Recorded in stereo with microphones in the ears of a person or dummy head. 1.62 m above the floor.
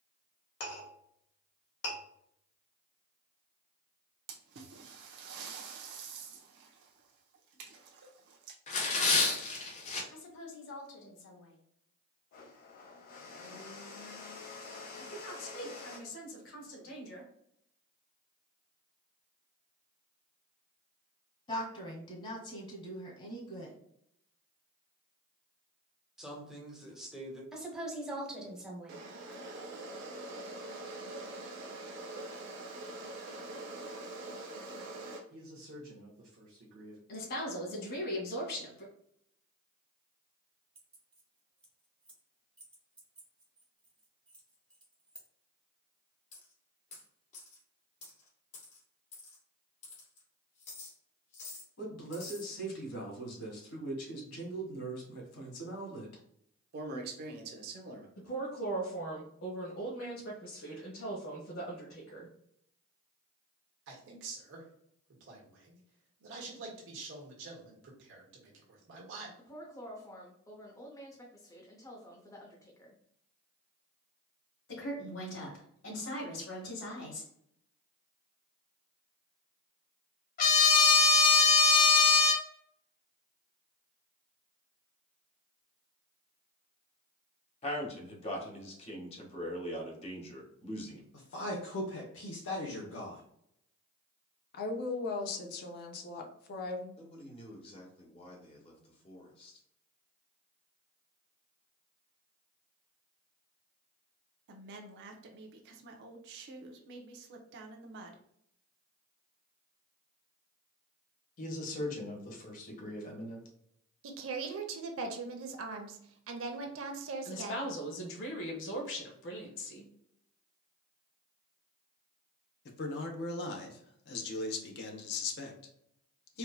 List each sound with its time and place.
0.6 s a clink: 65° left (ahead or behind), 1.1 m
4.3 s a splash: 70° right (ahead or behind), 0.8 m
8.7 s tearing paper: 45° left (ahead or behind), 1.0 m
10.1 s a woman speaking: 70° left (ahead or behind), 1.0 m
12.3 s a blender: 50° left (ahead or behind), 0.6 m
15.0 s a woman speaking: 75° left (ahead or behind), 1.5 m
21.5 s a woman speaking: 30° left (ahead or behind), 1.8 m
26.2 s a man speaking: 5° right (ahead or behind), 1.2 m
27.5 s a woman speaking: 5° right (ahead or behind), 1.1 m
28.9 s boiling: 70° right (ahead or behind), 0.6 m
35.3 s a man speaking: 50° right (ahead or behind), 1.0 m
37.1 s a woman speaking: 60° left (ahead or behind), 1.9 m
40.8 s keys jangling: 5° left (ahead or behind), 1.4 m
46.3 s a dropped coin: 45° left (ahead or behind), 1.9 m
51.8 s a man speaking: 80° left, 1.6 m
56.7 s a man speaking: 55° right (ahead or behind), 1.1 m
58.2 s a woman speaking: 85° left, 1.3 m
63.9 s a man speaking: 70° right (ahead or behind), 1.3 m
69.4 s a woman speaking: 15° left (ahead or behind), 0.7 m
74.7 s a woman speaking: 85° left, 1.6 m
80.4 s a trumpet: 50° left (ahead or behind), 0.7 m
87.6 s a man speaking: 35° left (ahead or behind), 1.5 m
91.1 s a man speaking: 75° left (ahead or behind), 0.9 m
94.5 s a woman speaking: 60° left (ahead or behind), 0.8 m
97.0 s a man speaking: 35° left (ahead or behind), 1.4 m
104.5 s a woman speaking: 60° right (ahead or behind), 0.7 m
111.4 s a man speaking: 50° left (ahead or behind), 1.3 m
114.0 s a woman speaking: 80° right, 0.8 m
117.2 s a woman speaking: 75° left (ahead or behind), 1.3 m
122.7 s a man speaking: 65° left (ahead or behind), 0.9 m